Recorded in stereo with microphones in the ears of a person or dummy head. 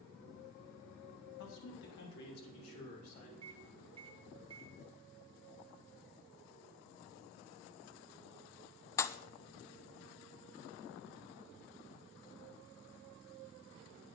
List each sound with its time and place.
1.4 s a man speaking: 80° left, 3 m; by 3.3 s 60° left (ahead or behind), 5.5 m
3.4 s a microwave: 30° right (ahead or behind), 1.5 m
9.0 s a pop: 20° left (ahead or behind), 0.5 m